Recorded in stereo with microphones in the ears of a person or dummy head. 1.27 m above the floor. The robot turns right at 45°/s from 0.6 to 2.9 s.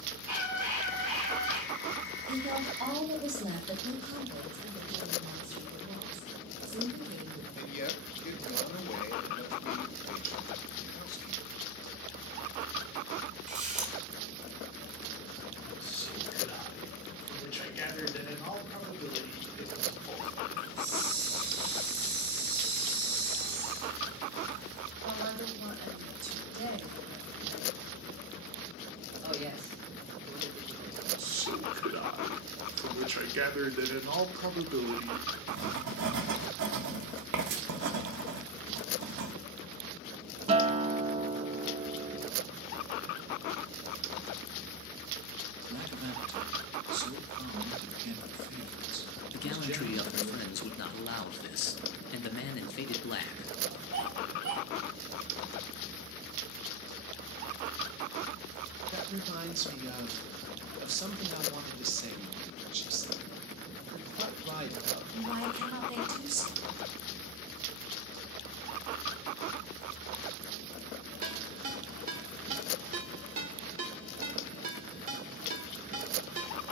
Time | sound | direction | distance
0.3 | a scream | 170° right | 2.5 m
2.3 | a woman speaking | 55° right (ahead or behind) | 3.5 m
3.8 | a woman speaking | 45° right (ahead or behind) | 2.5 m
7.6 | a man speaking | 45° left (ahead or behind) | 1.4 m
13.5 | a camera shutter | 30° right (ahead or behind) | 0.9 m
15.6 | a man speaking | 15° left (ahead or behind) | 4 m
20.6 | a hiss | 50° right (ahead or behind) | 2.5 m
25.0 | a woman speaking | 75° right (ahead or behind) | 3 m
29.2 | a man speaking | 35° right (ahead or behind) | 3 m
31.0 | a man speaking | 65° right (ahead or behind) | 1.3 m
35.5 | writing | 60° right (ahead or behind) | 1.1 m
40.5 | a guitar | 30° right (ahead or behind) | 0.5 m
45.7 | a man speaking | 60° right (ahead or behind) | 2 m
49.3 | a man speaking | 55° left (ahead or behind) | 0.8 m
53.7 | a dog barking | 55° right (ahead or behind) | 3.5 m
58.9 | a man speaking | 40° right (ahead or behind) | 1.4 m
65.1 | a woman speaking | 85° right | 3 m
71.2 | a ringtone | 50° right (ahead or behind) | 3 m